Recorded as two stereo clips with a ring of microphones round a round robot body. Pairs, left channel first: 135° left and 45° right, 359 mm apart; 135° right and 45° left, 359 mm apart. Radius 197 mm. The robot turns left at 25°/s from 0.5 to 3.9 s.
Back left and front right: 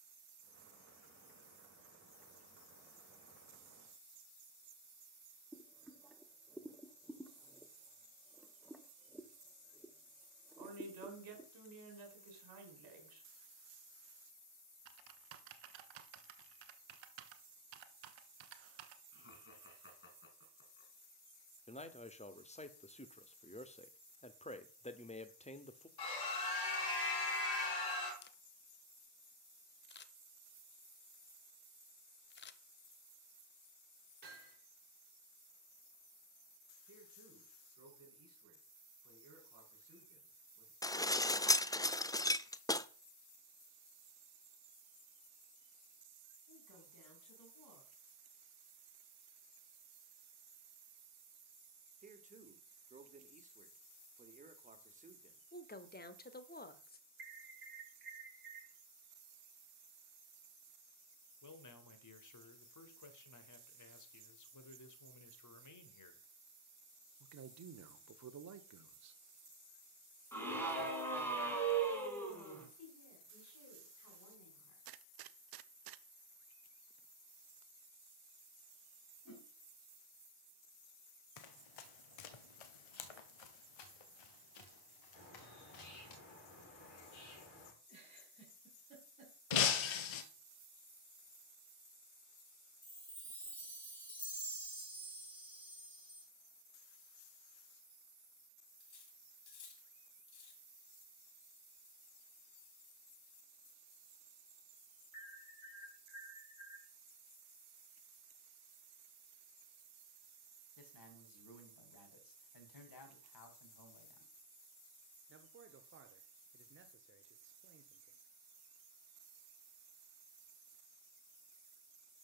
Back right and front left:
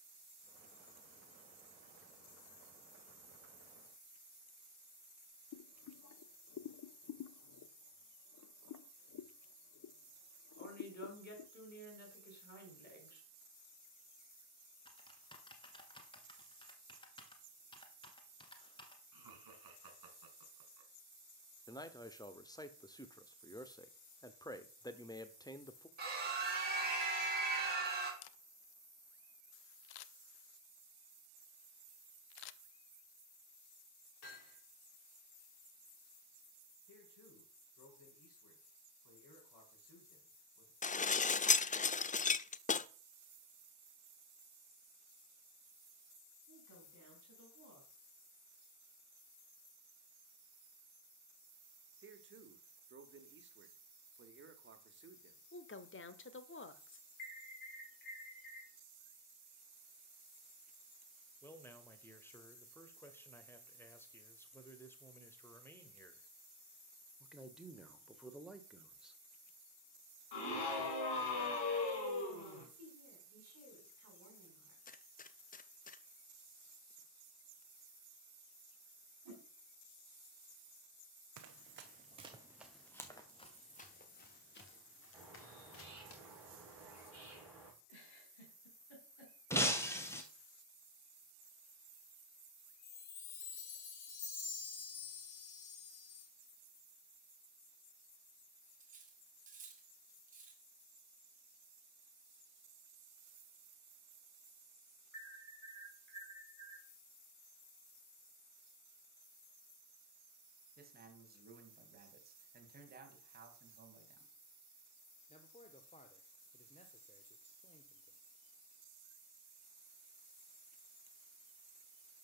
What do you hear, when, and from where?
5.5 s boiling: 135° right, 0.6 m
10.6 s a woman speaking: 70° right, 4.5 m
14.8 s typing on a keyboard: 55° right, 1.2 m
19.1 s laughter: 75° left, 4 m
21.7 s a man speaking: 165° left, 1.0 m
26.0 s a scream: 110° left, 5.5 m
28.2 s a camera shutter: 165° right, 0.6 m
34.2 s hammering: 110° right, 6.5 m
36.9 s a man speaking: 100° right, 6 m
40.8 s dishes clattering: 160° right, 0.6 m
46.5 s a woman speaking: 100° left, 3.5 m
52.0 s a man speaking: 10° left, 1.6 m
55.5 s a woman speaking: 175° right, 1.1 m
57.2 s an alarm: 105° right, 3.5 m
61.4 s a man speaking: 145° left, 1.7 m
67.2 s a man speaking: 45° right, 1.0 m
70.3 s a scream: 140° right, 4 m
72.6 s a woman speaking: 95° left, 5 m
74.8 s a gunshot: 70° right, 0.7 m
79.2 s a whoosh: 85° left, 4.5 m
81.4 s running footsteps: 95° left, 1.2 m; by 86.1 s 170° left, 3 m
85.1 s a bird: 130° left, 6 m
87.9 s a giggle: 120° right, 4 m
89.5 s breaking glass: 140° left, 1.4 m
92.8 s a chime: 140° right, 3 m
98.8 s cutlery clinking: 115° left, 2.5 m
105.1 s an alarm: 135° left, 5.5 m
110.8 s a man speaking: 110° left, 3 m
115.3 s a man speaking: 75° right, 1.2 m